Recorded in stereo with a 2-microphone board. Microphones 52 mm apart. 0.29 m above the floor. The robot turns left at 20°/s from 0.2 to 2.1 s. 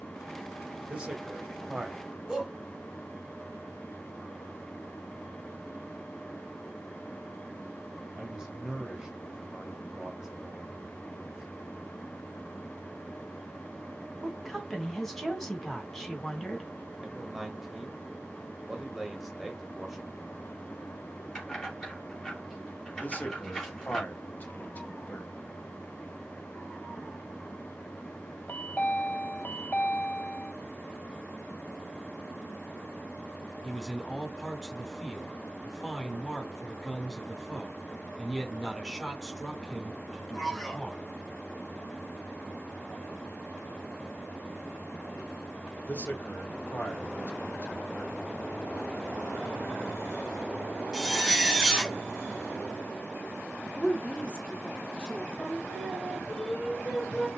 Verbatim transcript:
Just like that. All right. Oh. I was nourished by the rocks. What company has Josie got? She wondered. April nineteenth. Body lay in state at Washington. This circle is prior to eighteen thirty. He was in all parts of the field, a fine mark for the guns of the foe, and yet not a shot struck him to do him harm. This occurred prior to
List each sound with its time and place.
0.9 s a man speaking: 20° right (ahead or behind), 1.3 m; by 2.1 s 10° right (ahead or behind), 1.3 m
2.3 s a shout: 10° right (ahead or behind), 3.5 m
8.2 s a man speaking: 15° right (ahead or behind), 1.4 m
14.2 s a woman speaking: 5° left (ahead or behind), 2.5 m
17.0 s a man speaking: centre (ahead or behind), 1.2 m
21.4 s keys jangling: 10° left (ahead or behind), 3.5 m
23.0 s a man speaking: 35° left (ahead or behind), 1.6 m
28.5 s a chime: 35° left (ahead or behind), 0.6 m
33.6 s a man speaking: 5° left (ahead or behind), 2.5 m
40.3 s a man speaking: centre (ahead or behind), 3.5 m
45.9 s a man speaking: 40° left (ahead or behind), 1.8 m
50.9 s a zipper: 10° right (ahead or behind), 2 m
53.8 s a woman speaking: 20° left (ahead or behind), 4 m
55.4 s singing: 25° left (ahead or behind), 3 m